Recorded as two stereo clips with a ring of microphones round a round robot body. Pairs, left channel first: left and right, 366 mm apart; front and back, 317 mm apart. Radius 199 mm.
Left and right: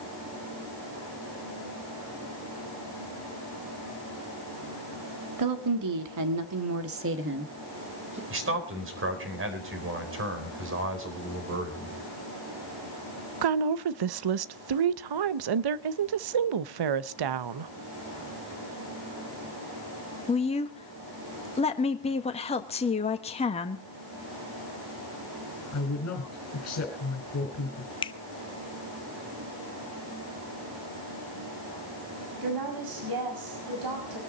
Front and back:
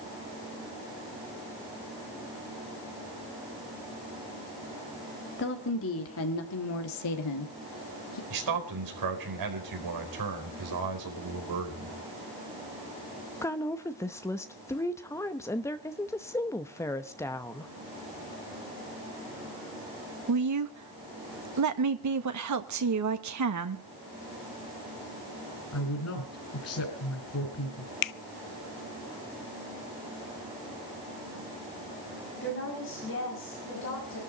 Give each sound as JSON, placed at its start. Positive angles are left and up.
{"t": 5.4, "sound": "a woman speaking", "azimuth_deg": -60, "distance_m": 2.5}
{"t": 8.3, "sound": "a man speaking", "azimuth_deg": -150, "distance_m": 4.5}
{"t": 13.4, "sound": "a woman speaking", "azimuth_deg": -80, "distance_m": 0.8}
{"t": 20.3, "sound": "a woman speaking", "azimuth_deg": 160, "distance_m": 1.5}
{"t": 25.7, "sound": "a woman speaking", "azimuth_deg": 40, "distance_m": 4.5}
{"t": 28.0, "sound": "a finger snap", "azimuth_deg": 15, "distance_m": 0.7}
{"t": 32.4, "sound": "a woman speaking", "azimuth_deg": -60, "distance_m": 6.0}